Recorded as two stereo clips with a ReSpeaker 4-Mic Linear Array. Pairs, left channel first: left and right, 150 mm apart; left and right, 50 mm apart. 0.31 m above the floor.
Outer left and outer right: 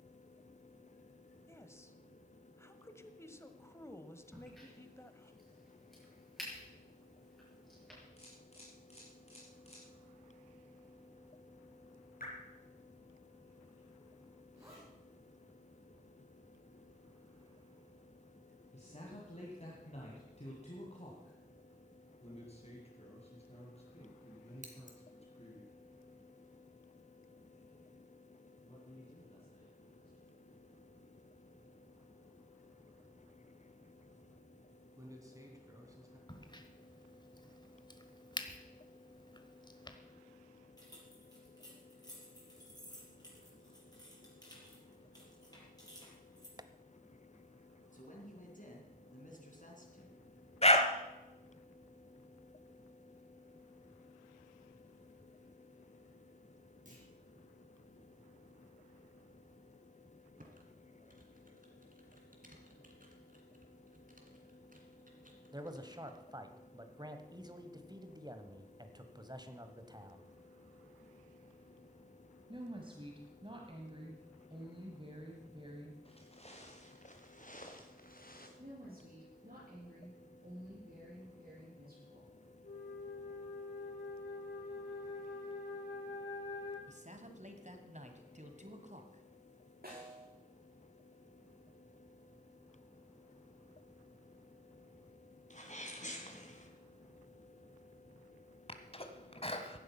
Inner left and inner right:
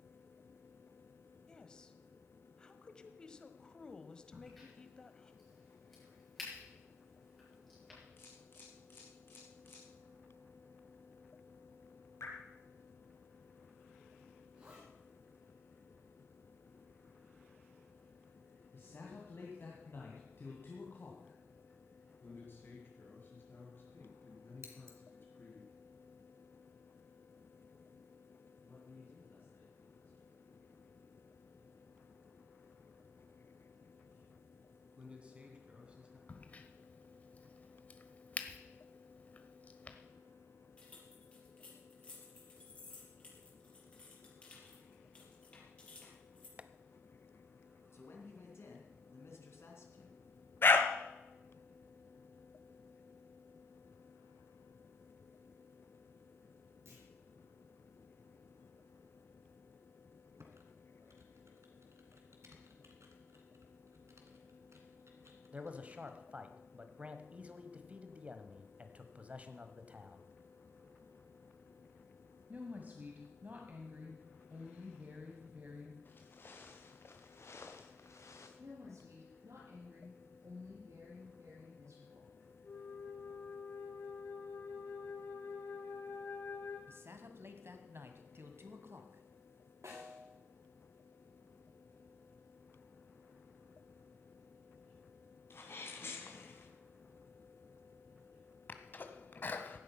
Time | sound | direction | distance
1.5 | a woman speaking | 15° left (ahead or behind) | 1.2 m
4.3 | a crack | centre (ahead or behind) | 7 m
8.2 | a camera shutter | 45° left (ahead or behind) | 4 m
12.2 | dripping | 70° left (ahead or behind) | 4.5 m
14.5 | a zipper | 20° right (ahead or behind) | 6.5 m
18.7 | a man speaking | 50° left (ahead or behind) | 2.5 m
22.2 | a man speaking | 45° left (ahead or behind) | 5 m
24.6 | scissors | 55° right (ahead or behind) | 2.5 m
28.6 | a man speaking | 45° left (ahead or behind) | 3.5 m
35.0 | a man speaking | 20° right (ahead or behind) | 3 m
36.3 | a crack | 30° left (ahead or behind) | 1.3 m
40.8 | keys jangling | 25° left (ahead or behind) | 4.5 m
46.6 | tapping | 30° right (ahead or behind) | 0.6 m
47.9 | a man speaking | 60° left (ahead or behind) | 3.5 m
50.6 | a dog barking | 45° left (ahead or behind) | 1.2 m
56.9 | a clunk | 60° right (ahead or behind) | 5.5 m
60.4 | typing on a keyboard | 65° right (ahead or behind) | 2.5 m
65.5 | a man speaking | 30° right (ahead or behind) | 1.4 m
72.5 | a woman speaking | 35° right (ahead or behind) | 1.7 m
76.0 | footsteps | 40° left (ahead or behind) | 3 m
78.6 | a woman speaking | 80° right | 7.5 m
82.6 | a flute | 85° left | 4 m
86.9 | a man speaking | 55° right (ahead or behind) | 2.0 m
89.8 | a snare drum | 90° right | 8 m
95.5 | a sneeze | 55° left (ahead or behind) | 3 m
98.7 | a sneeze | 40° left (ahead or behind) | 1.6 m